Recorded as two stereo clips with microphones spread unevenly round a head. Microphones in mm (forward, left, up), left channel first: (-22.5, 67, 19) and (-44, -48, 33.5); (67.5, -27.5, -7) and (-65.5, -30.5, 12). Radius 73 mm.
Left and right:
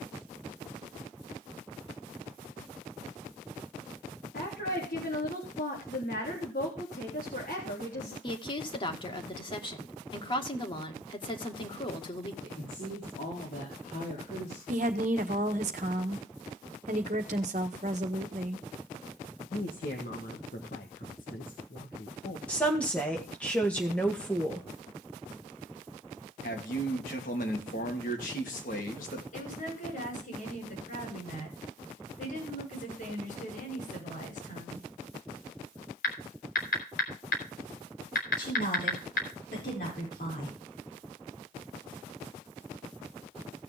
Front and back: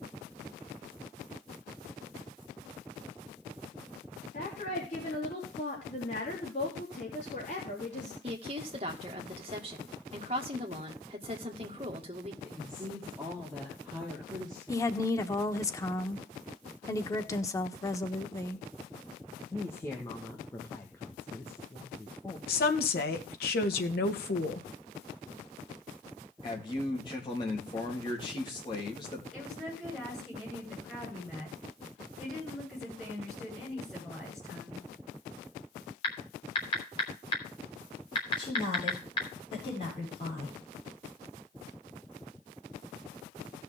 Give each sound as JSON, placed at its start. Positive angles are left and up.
{"t": 4.3, "sound": "a woman speaking", "azimuth_deg": 50, "distance_m": 3.5}
{"t": 8.2, "sound": "a woman speaking", "azimuth_deg": 125, "distance_m": 2.0}
{"t": 12.4, "sound": "a woman speaking", "azimuth_deg": 95, "distance_m": 4.5}
{"t": 14.7, "sound": "a woman speaking", "azimuth_deg": -65, "distance_m": 1.4}
{"t": 19.5, "sound": "a woman speaking", "azimuth_deg": 80, "distance_m": 1.5}
{"t": 22.5, "sound": "a woman speaking", "azimuth_deg": -5, "distance_m": 1.9}
{"t": 26.4, "sound": "a man speaking", "azimuth_deg": 65, "distance_m": 3.0}
{"t": 29.3, "sound": "a woman speaking", "azimuth_deg": 90, "distance_m": 10.0}
{"t": 36.0, "sound": "typing on a keyboard", "azimuth_deg": 60, "distance_m": 3.0}
{"t": 38.4, "sound": "a woman speaking", "azimuth_deg": 60, "distance_m": 7.0}